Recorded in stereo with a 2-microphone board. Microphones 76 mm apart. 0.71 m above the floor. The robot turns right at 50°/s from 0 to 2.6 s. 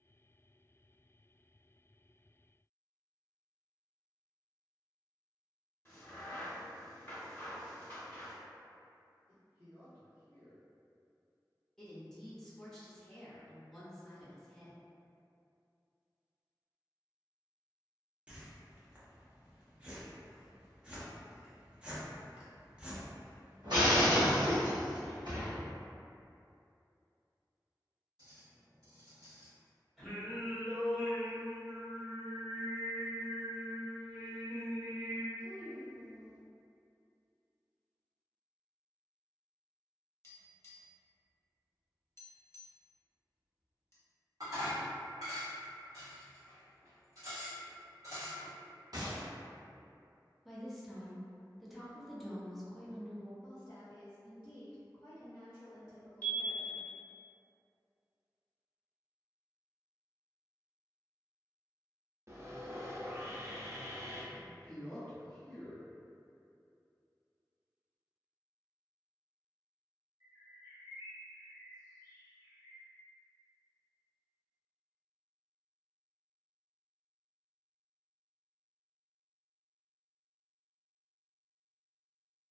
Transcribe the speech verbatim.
He ought to hear. It indeed scorched his hair on one side of his head. By this time, the top of the dome was quite underwater. Falstaff is, indeed, quite a natural and typical character. He ought to hear.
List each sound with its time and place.
5.8 s a crack: 30° left (ahead or behind), 1.0 m
9.3 s a man speaking: 50° right (ahead or behind), 1.5 m
11.8 s a woman speaking: 5° left (ahead or behind), 0.8 m
18.3 s a whoosh: 15° right (ahead or behind), 0.7 m
23.6 s breaking glass: 80° right, 1.1 m
28.2 s a clink: 65° right (ahead or behind), 1.6 m
30.0 s singing: 5° right (ahead or behind), 1.2 m
35.4 s a child speaking: 40° left (ahead or behind), 0.5 m
40.2 s tapping: 40° left (ahead or behind), 0.6 m
44.4 s dishes clattering: 50° right (ahead or behind), 1.2 m
48.9 s a gunshot: 55° right (ahead or behind), 0.5 m
50.5 s a woman speaking: centre (ahead or behind), 0.5 m
53.4 s a woman speaking: 40° left (ahead or behind), 0.6 m
56.2 s a chime: 25° left (ahead or behind), 0.6 m
62.3 s sawing: 40° right (ahead or behind), 0.5 m
64.3 s a man speaking: 20° left (ahead or behind), 1.3 m
70.2 s a bird: 50° right (ahead or behind), 0.9 m